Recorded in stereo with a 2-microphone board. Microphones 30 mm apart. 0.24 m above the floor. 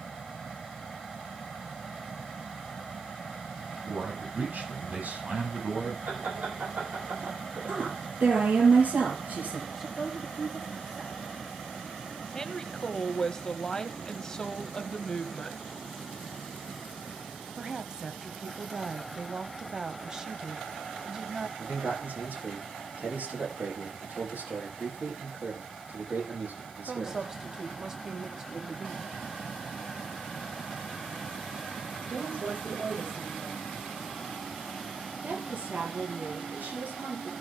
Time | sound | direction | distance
3.9 | a man speaking | 75° right (ahead or behind) | 9 m
6.0 | laughter | 75° right (ahead or behind) | 9 m
7.7 | a woman speaking | 65° right (ahead or behind) | 6 m
9.7 | a woman speaking | 15° right (ahead or behind) | 1.9 m
12.3 | a woman speaking | 20° left (ahead or behind) | 1.0 m
17.6 | a woman speaking | 20° right (ahead or behind) | 1.1 m
21.6 | a man speaking | 75° right (ahead or behind) | 9 m
26.9 | a woman speaking | 20° right (ahead or behind) | 1.2 m
32.1 | a woman speaking | 60° right (ahead or behind) | 6.5 m
35.2 | a woman speaking | 75° right (ahead or behind) | 5 m